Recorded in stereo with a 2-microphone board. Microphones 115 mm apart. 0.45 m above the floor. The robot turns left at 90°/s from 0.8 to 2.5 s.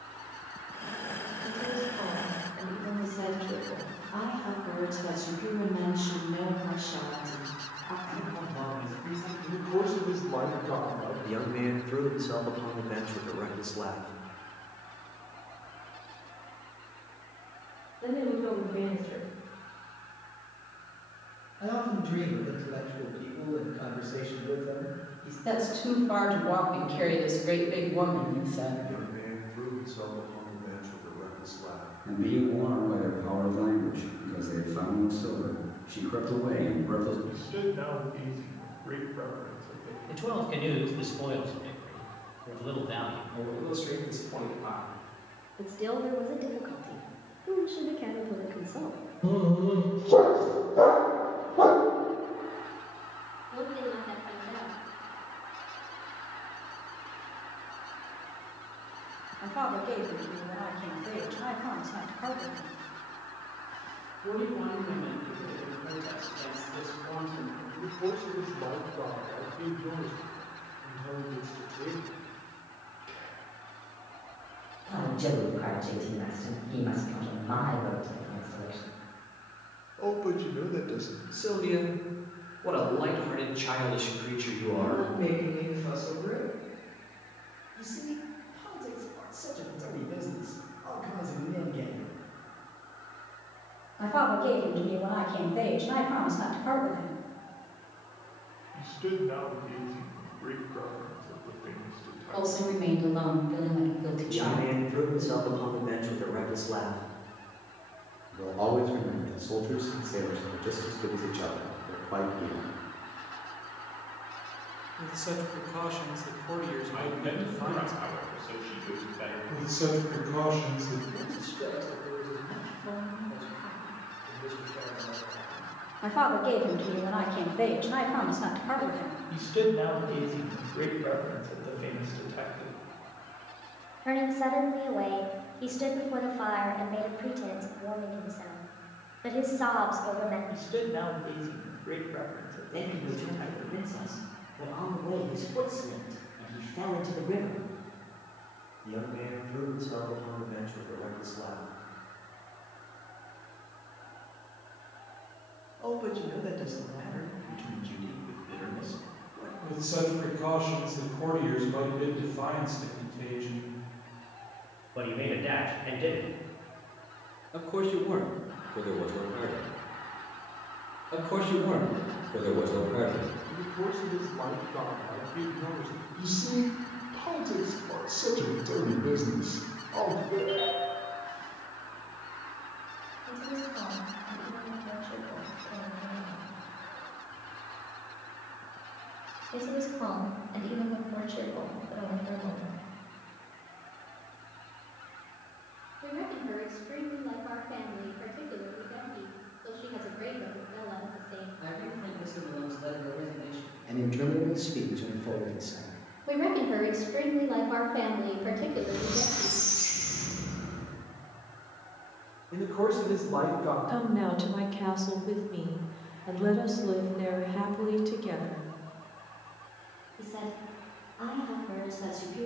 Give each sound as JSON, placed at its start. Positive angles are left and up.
{"t": 1.4, "sound": "a woman speaking", "azimuth_deg": -60, "distance_m": 1.5}
{"t": 3.0, "sound": "a woman speaking", "side_deg": 30, "distance_m": 1.1}
{"t": 8.1, "sound": "a man speaking", "side_deg": 25, "distance_m": 1.8}
{"t": 9.4, "sound": "a man speaking", "side_deg": 25, "distance_m": 1.1}
{"t": 11.2, "sound": "a man speaking", "side_deg": 5, "distance_m": 0.8}
{"t": 18.0, "sound": "a woman speaking", "side_deg": 40, "distance_m": 1.1}
{"t": 21.6, "sound": "a man speaking", "side_deg": 45, "distance_m": 2.0}
{"t": 25.4, "sound": "a woman speaking", "side_deg": 10, "distance_m": 2.5}
{"t": 28.8, "sound": "a man speaking", "side_deg": 40, "distance_m": 1.6}
{"t": 32.0, "sound": "a man speaking", "side_deg": -20, "distance_m": 2.0}
{"t": 37.2, "sound": "a man speaking", "side_deg": -10, "distance_m": 1.6}
{"t": 40.1, "sound": "a man speaking", "side_deg": 5, "distance_m": 1.3}
{"t": 43.3, "sound": "a man speaking", "side_deg": 35, "distance_m": 2.5}
{"t": 45.6, "sound": "a woman speaking", "side_deg": -15, "distance_m": 0.7}
{"t": 49.2, "sound": "a dog barking", "side_deg": 65, "distance_m": 2.5}
{"t": 53.5, "sound": "a woman speaking", "side_deg": 5, "distance_m": 1.1}
{"t": 59.4, "sound": "a woman speaking", "side_deg": 0, "distance_m": 0.9}
{"t": 64.2, "sound": "a woman speaking", "side_deg": 60, "distance_m": 2.5}
{"t": 67.7, "sound": "a man speaking", "side_deg": -30, "distance_m": 1.1}
{"t": 73.1, "sound": "whispering", "side_deg": -45, "distance_m": 1.2}
{"t": 74.9, "sound": "a man speaking", "side_deg": 5, "distance_m": 2.5}
{"t": 80.0, "sound": "a man speaking", "side_deg": 25, "distance_m": 0.8}
{"t": 81.3, "sound": "a man speaking", "side_deg": 10, "distance_m": 1.3}
{"t": 84.8, "sound": "a woman speaking", "side_deg": 35, "distance_m": 1.8}
{"t": 87.8, "sound": "a man speaking", "side_deg": 0, "distance_m": 1.8}
{"t": 94.0, "sound": "a woman speaking", "side_deg": 30, "distance_m": 2.5}
{"t": 98.7, "sound": "a man speaking", "side_deg": 15, "distance_m": 1.1}
{"t": 102.3, "sound": "a woman speaking", "side_deg": 5, "distance_m": 2.5}
{"t": 104.3, "sound": "a man speaking", "side_deg": 25, "distance_m": 1.4}
{"t": 108.3, "sound": "a man speaking", "side_deg": -20, "distance_m": 1.0}
{"t": 115.0, "sound": "a man speaking", "side_deg": -5, "distance_m": 0.8}
{"t": 116.9, "sound": "a man speaking", "side_deg": -5, "distance_m": 2.5}
{"t": 119.5, "sound": "a man speaking", "side_deg": -30, "distance_m": 1.8}
{"t": 121.1, "sound": "a man speaking", "side_deg": 30, "distance_m": 1.5}
{"t": 126.0, "sound": "a woman speaking", "side_deg": 10, "distance_m": 0.8}
{"t": 129.3, "sound": "a man speaking", "side_deg": 60, "distance_m": 1.4}
{"t": 134.1, "sound": "a woman speaking", "side_deg": 0, "distance_m": 1.1}
{"t": 140.5, "sound": "a man speaking", "side_deg": 30, "distance_m": 1.1}
{"t": 142.7, "sound": "a man speaking", "side_deg": 25, "distance_m": 1.0}
{"t": 148.8, "sound": "a man speaking", "side_deg": 70, "distance_m": 2.0}
{"t": 155.8, "sound": "a man speaking", "side_deg": 10, "distance_m": 2.5}
{"t": 159.6, "sound": "a man speaking", "side_deg": 30, "distance_m": 1.7}
{"t": 164.9, "sound": "a man speaking", "side_deg": -30, "distance_m": 1.2}
{"t": 167.5, "sound": "a man speaking", "side_deg": 15, "distance_m": 0.8}
{"t": 171.1, "sound": "a man speaking", "side_deg": 20, "distance_m": 1.7}
{"t": 173.5, "sound": "a man speaking", "side_deg": 15, "distance_m": 0.9}
{"t": 176.2, "sound": "a man speaking", "side_deg": -50, "distance_m": 1.0}
{"t": 180.3, "sound": "a ringtone", "side_deg": 75, "distance_m": 2.5}
{"t": 183.3, "sound": "a woman speaking", "side_deg": 40, "distance_m": 1.9}
{"t": 189.5, "sound": "a woman speaking", "side_deg": 35, "distance_m": 1.4}
{"t": 196.0, "sound": "a woman speaking", "side_deg": -25, "distance_m": 1.9}
{"t": 201.6, "sound": "a man speaking", "side_deg": 40, "distance_m": 2.0}
{"t": 203.9, "sound": "a man speaking", "side_deg": -5, "distance_m": 1.1}
{"t": 206.3, "sound": "a woman speaking", "side_deg": -30, "distance_m": 1.1}
{"t": 208.6, "sound": "a squeak", "side_deg": 40, "distance_m": 1.4}
{"t": 212.5, "sound": "a man speaking", "side_deg": 30, "distance_m": 1.1}
{"t": 213.9, "sound": "a woman speaking", "side_deg": 0, "distance_m": 0.8}
{"t": 220.2, "sound": "a woman speaking", "side_deg": 30, "distance_m": 1.6}